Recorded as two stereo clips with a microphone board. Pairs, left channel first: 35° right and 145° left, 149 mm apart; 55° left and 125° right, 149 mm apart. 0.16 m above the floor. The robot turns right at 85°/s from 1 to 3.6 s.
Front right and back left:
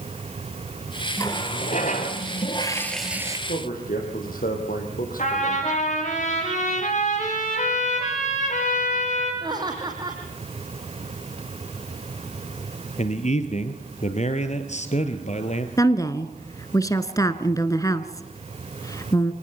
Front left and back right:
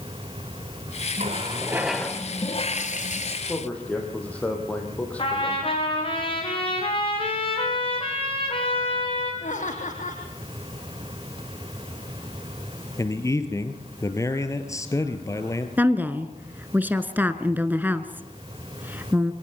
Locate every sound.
1.2 s a running tap: 100° right, 1.5 m; by 3.4 s 90° left, 1.5 m
3.5 s a man speaking: 35° right, 4.5 m; by 5.7 s 25° right, 4.5 m
5.2 s a trumpet: straight ahead, 7.5 m
9.4 s laughter: 85° left, 4.5 m
13.0 s a man speaking: 10° right, 2 m
15.8 s a woman speaking: 65° right, 1.1 m